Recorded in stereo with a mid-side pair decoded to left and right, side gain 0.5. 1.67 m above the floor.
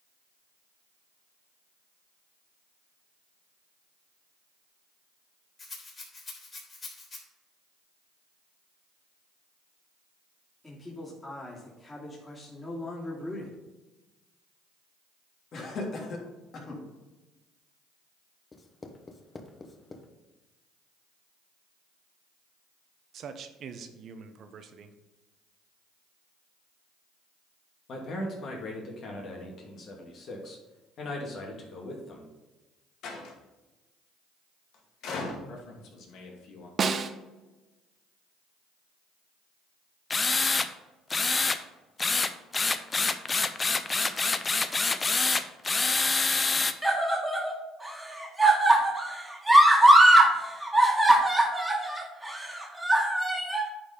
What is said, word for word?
In people's eyes, the cabbage question no longer brooded. Such is human perversity. My parents migrated to Canada in eighteen seventy-six, and I decided to go with them. Reference was made if you want.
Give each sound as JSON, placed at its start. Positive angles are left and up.
{"t": 5.6, "sound": "a rattle", "azimuth_deg": 35, "distance_m": 3.5}
{"t": 10.6, "sound": "a man speaking", "azimuth_deg": 15, "distance_m": 3.0}
{"t": 15.5, "sound": "laughter", "azimuth_deg": 50, "distance_m": 3.5}
{"t": 18.5, "sound": "writing", "azimuth_deg": 25, "distance_m": 1.2}
{"t": 23.1, "sound": "a man speaking", "azimuth_deg": -55, "distance_m": 1.1}
{"t": 27.9, "sound": "a man speaking", "azimuth_deg": 55, "distance_m": 2.5}
{"t": 33.0, "sound": "a door slam", "azimuth_deg": 65, "distance_m": 2.0}
{"t": 35.5, "sound": "a man speaking", "azimuth_deg": 65, "distance_m": 3.0}
{"t": 36.8, "sound": "a snare drum", "azimuth_deg": -40, "distance_m": 0.9}
{"t": 40.1, "sound": "a drill", "azimuth_deg": 25, "distance_m": 0.7}
{"t": 46.8, "sound": "a scream", "azimuth_deg": -10, "distance_m": 2.0}